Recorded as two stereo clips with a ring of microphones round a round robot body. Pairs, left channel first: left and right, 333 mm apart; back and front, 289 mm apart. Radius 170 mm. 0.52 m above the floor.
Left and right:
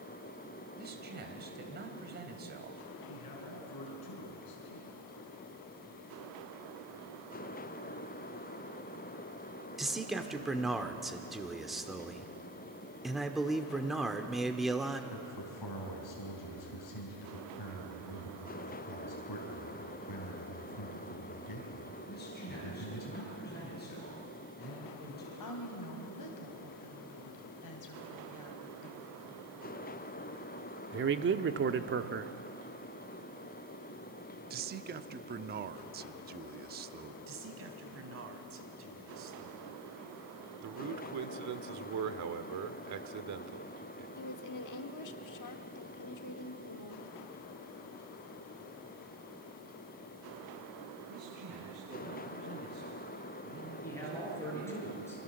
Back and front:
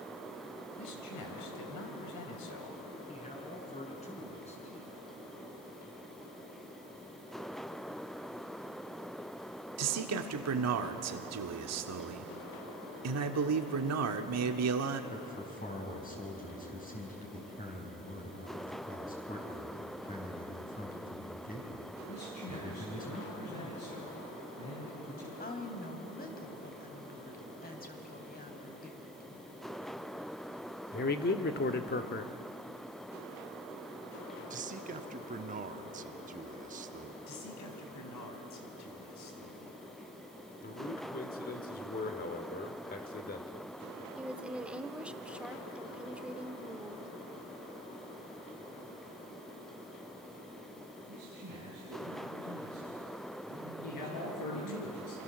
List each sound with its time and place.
0.8 s a man speaking: 150° right, 3.5 m
3.1 s a man speaking: 110° left, 6 m
9.8 s a man speaking: straight ahead, 1.2 m
15.1 s a man speaking: 120° left, 5 m
22.1 s a man speaking: 150° left, 5.5 m
25.4 s a woman speaking: 120° left, 4 m
30.9 s a man speaking: 135° right, 1.1 m
34.5 s a man speaking: 45° right, 0.8 m
37.3 s a man speaking: 140° right, 3.5 m
40.6 s a man speaking: 120° right, 1.4 m
44.2 s a woman speaking: 85° left, 1.6 m
51.1 s a man speaking: 60° right, 6.5 m
53.8 s a man speaking: 170° left, 8 m